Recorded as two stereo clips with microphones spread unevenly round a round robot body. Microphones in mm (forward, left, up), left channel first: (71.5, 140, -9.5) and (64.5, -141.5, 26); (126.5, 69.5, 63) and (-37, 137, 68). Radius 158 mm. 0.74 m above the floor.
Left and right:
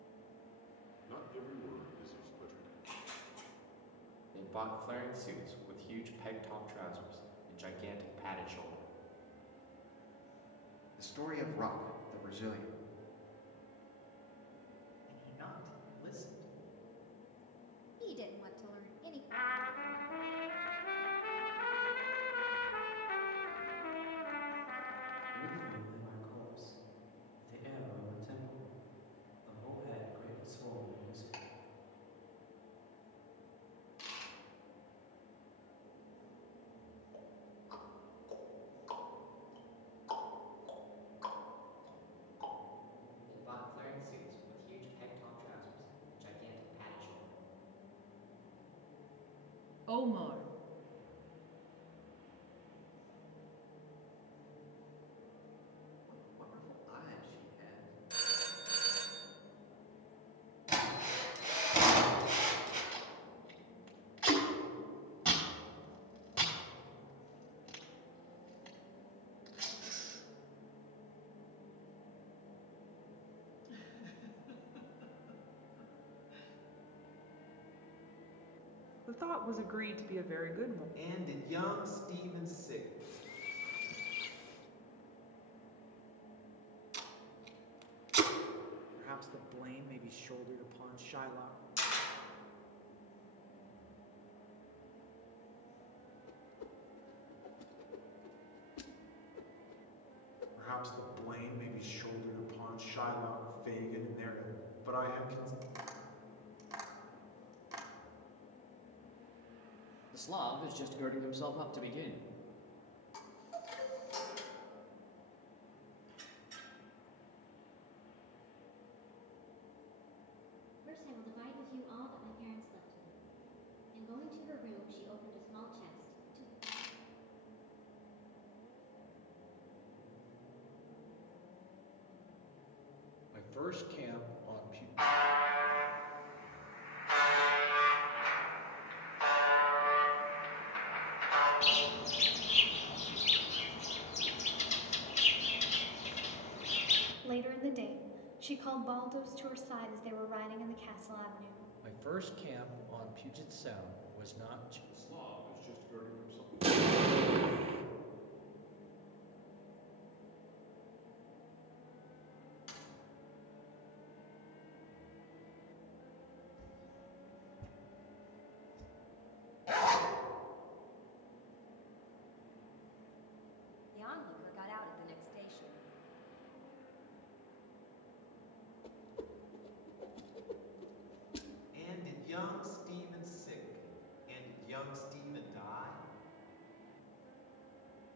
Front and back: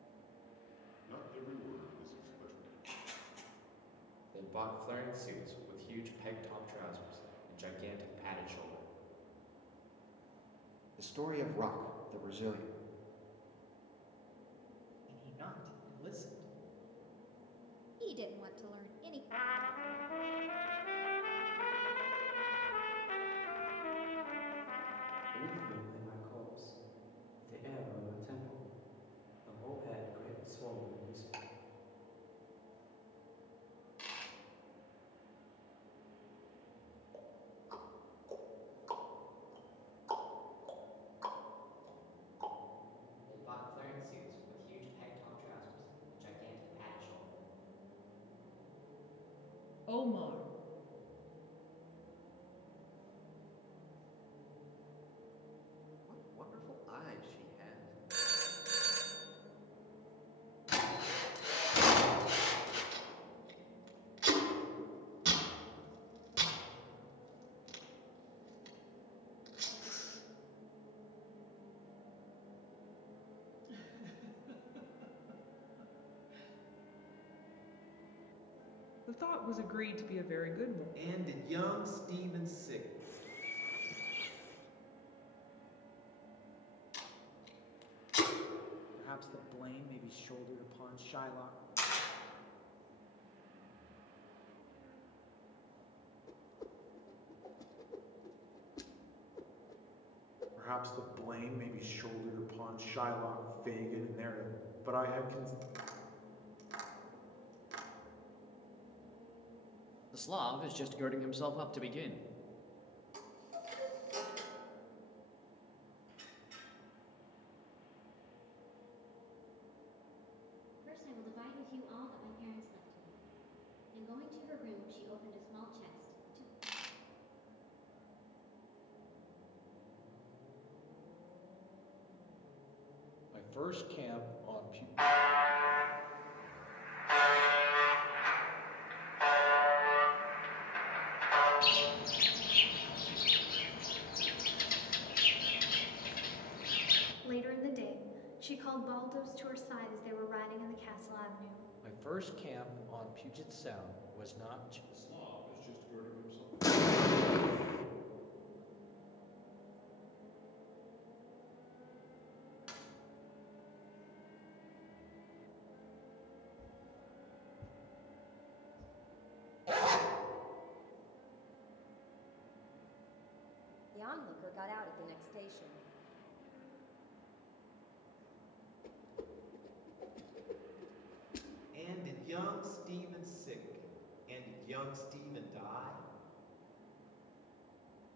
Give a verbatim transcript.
Not every word is explained. They bought flaring suits with huge peg-top trousers and gigantic padded shoulder. The story of Rock, the Brazilian. And he knocked and listened. He didn't want to learn anything. Infinitely my corpse, the air of a temple, the whole head greatly swollen and whispered. They bought flaring suits with huge peg-top trousers and gigantic padded shoulder. Omar. What wonderful eyes she has. The thought was agreed to be a very good one. And did young Steven Seagal. Perhaps the blame may be shouldered upon Shylock. Perhaps the blame may be shouldered upon Shylock, Fagin, and their... But I had... Cons the Slav is just girding himself up to begin. First I will divide with you all that my parents left me. And going to her room, she opened a small chest. My first camp on people. Later in the day, she called Baldos to her side as they were riding in the Castle Avenue. My first camp on Puget Sound was not... The Slav was just girding himself. The onlooker got out at the next station. And did young Steven sick? And did young Steven die?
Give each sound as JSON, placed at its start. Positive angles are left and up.
{"t": 1.1, "sound": "a man speaking", "azimuth_deg": 20, "distance_m": 1.9}
{"t": 2.6, "sound": "tearing paper", "azimuth_deg": 65, "distance_m": 4.0}
{"t": 4.3, "sound": "a man speaking", "azimuth_deg": 175, "distance_m": 1.6}
{"t": 11.0, "sound": "a man speaking", "azimuth_deg": 115, "distance_m": 1.4}
{"t": 15.1, "sound": "a man speaking", "azimuth_deg": 100, "distance_m": 2.0}
{"t": 18.0, "sound": "a woman speaking", "azimuth_deg": 130, "distance_m": 0.7}
{"t": 19.3, "sound": "a trumpet", "azimuth_deg": 30, "distance_m": 0.8}
{"t": 25.3, "sound": "a man speaking", "azimuth_deg": 55, "distance_m": 3.5}
{"t": 31.3, "sound": "ticking", "azimuth_deg": 100, "distance_m": 2.0}
{"t": 34.0, "sound": "a dropped coin", "azimuth_deg": 60, "distance_m": 1.9}
{"t": 37.1, "sound": "ticking", "azimuth_deg": 85, "distance_m": 2.0}
{"t": 43.3, "sound": "a man speaking", "azimuth_deg": 20, "distance_m": 3.5}
{"t": 49.9, "sound": "a woman speaking", "azimuth_deg": -60, "distance_m": 0.9}
{"t": 56.0, "sound": "a man speaking", "azimuth_deg": 70, "distance_m": 1.6}
{"t": 58.1, "sound": "a phone ringing", "azimuth_deg": 160, "distance_m": 1.1}
{"t": 60.7, "sound": "a drill", "azimuth_deg": -15, "distance_m": 3.0}
{"t": 62.9, "sound": "tape being pulled", "azimuth_deg": 170, "distance_m": 1.7}
{"t": 69.8, "sound": "breathing", "azimuth_deg": -70, "distance_m": 0.9}
{"t": 73.5, "sound": "a giggle", "azimuth_deg": 140, "distance_m": 1.6}
{"t": 79.1, "sound": "a woman speaking", "azimuth_deg": -5, "distance_m": 0.9}
{"t": 81.0, "sound": "a man speaking", "azimuth_deg": 165, "distance_m": 1.3}
{"t": 83.0, "sound": "a bird", "azimuth_deg": 55, "distance_m": 0.7}
{"t": 86.9, "sound": "tape being pulled", "azimuth_deg": -35, "distance_m": 1.2}
{"t": 89.0, "sound": "a man speaking", "azimuth_deg": -45, "distance_m": 0.6}
{"t": 91.8, "sound": "a camera shutter", "azimuth_deg": 55, "distance_m": 3.5}
{"t": 96.3, "sound": "a whoosh", "azimuth_deg": 50, "distance_m": 0.7}
{"t": 100.6, "sound": "a man speaking", "azimuth_deg": 80, "distance_m": 1.7}
{"t": 105.6, "sound": "tapping", "azimuth_deg": -170, "distance_m": 0.8}
{"t": 110.1, "sound": "a man speaking", "azimuth_deg": 55, "distance_m": 0.9}
{"t": 113.1, "sound": "a chime", "azimuth_deg": 110, "distance_m": 1.3}
{"t": 116.1, "sound": "a squeak", "azimuth_deg": -160, "distance_m": 1.2}
{"t": 120.8, "sound": "a woman speaking", "azimuth_deg": -160, "distance_m": 1.3}
{"t": 126.6, "sound": "a dropped coin", "azimuth_deg": 70, "distance_m": 0.8}
{"t": 133.3, "sound": "a man speaking", "azimuth_deg": 35, "distance_m": 1.3}
{"t": 135.0, "sound": "a buzzer", "azimuth_deg": 60, "distance_m": 3.5}
{"t": 141.6, "sound": "a bird", "azimuth_deg": 20, "distance_m": 0.7}
{"t": 147.2, "sound": "a woman speaking", "azimuth_deg": -20, "distance_m": 1.1}
{"t": 151.8, "sound": "a man speaking", "azimuth_deg": -110, "distance_m": 0.6}
{"t": 154.9, "sound": "a man speaking", "azimuth_deg": 10, "distance_m": 2.0}
{"t": 156.5, "sound": "an explosion", "azimuth_deg": -40, "distance_m": 0.7}
{"t": 162.7, "sound": "a dropped coin", "azimuth_deg": 75, "distance_m": 2.5}
{"t": 166.6, "sound": "a whoosh", "azimuth_deg": -90, "distance_m": 0.6}
{"t": 169.7, "sound": "a zipper", "azimuth_deg": 100, "distance_m": 1.3}
{"t": 173.9, "sound": "a woman speaking", "azimuth_deg": 85, "distance_m": 1.2}
{"t": 178.8, "sound": "a whoosh", "azimuth_deg": 15, "distance_m": 0.7}
{"t": 181.7, "sound": "a man speaking", "azimuth_deg": 115, "distance_m": 1.9}